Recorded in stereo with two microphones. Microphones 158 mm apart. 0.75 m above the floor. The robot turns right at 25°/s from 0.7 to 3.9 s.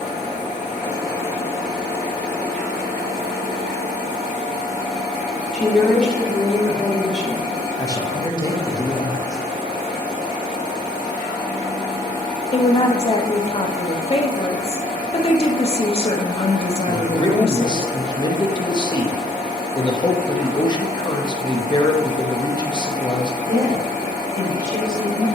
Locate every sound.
5.5 s a woman speaking: 5° left (ahead or behind), 1.6 m
7.8 s a man speaking: 25° left (ahead or behind), 0.9 m
12.5 s a woman speaking: 40° left (ahead or behind), 0.8 m
16.9 s a man speaking: 30° left (ahead or behind), 0.8 m
23.4 s a woman speaking: 70° right (ahead or behind), 3 m